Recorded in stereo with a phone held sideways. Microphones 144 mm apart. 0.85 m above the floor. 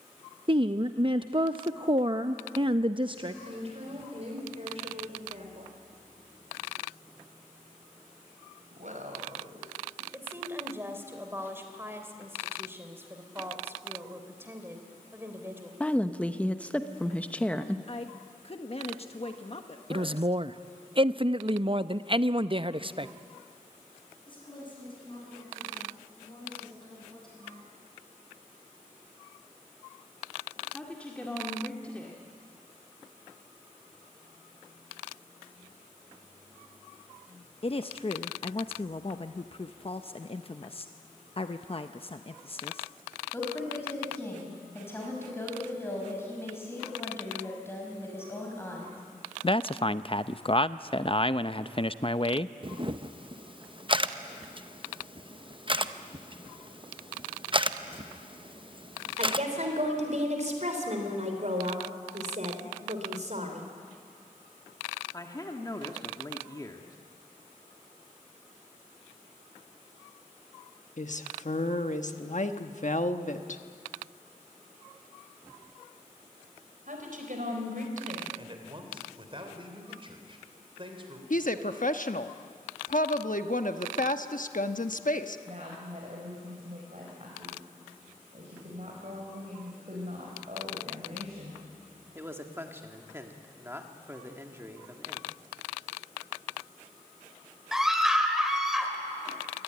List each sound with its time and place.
0.5 s a woman speaking: 35° right (ahead or behind), 0.5 m
3.5 s a woman speaking: 45° right (ahead or behind), 3.5 m
8.7 s a man speaking: 60° right (ahead or behind), 3.5 m
10.1 s a woman speaking: 15° right (ahead or behind), 3 m
15.8 s a woman speaking: 10° left (ahead or behind), 0.9 m
17.9 s a woman speaking: 45° left (ahead or behind), 1.4 m
19.9 s a man speaking: 35° right (ahead or behind), 0.5 m
24.3 s a woman speaking: 35° left (ahead or behind), 9.5 m
30.7 s a woman speaking: 10° left (ahead or behind), 2 m
37.6 s a woman speaking: 40° left (ahead or behind), 0.6 m
43.3 s a woman speaking: 15° left (ahead or behind), 5 m
49.4 s a man speaking: 40° left (ahead or behind), 0.5 m
52.6 s a camera shutter: 35° right (ahead or behind), 0.6 m
59.2 s a woman speaking: 55° right (ahead or behind), 3.5 m
65.1 s a man speaking: 25° left (ahead or behind), 1.4 m
71.0 s a woman speaking: 60° left (ahead or behind), 1.2 m
76.9 s a woman speaking: 65° right (ahead or behind), 4.5 m
78.4 s a man speaking: 35° right (ahead or behind), 3.5 m
81.3 s a woman speaking: 65° left (ahead or behind), 1.0 m
85.5 s a woman speaking: 50° right (ahead or behind), 4.5 m
92.2 s a man speaking: 15° right (ahead or behind), 1.9 m
97.7 s a scream: 5° right (ahead or behind), 3 m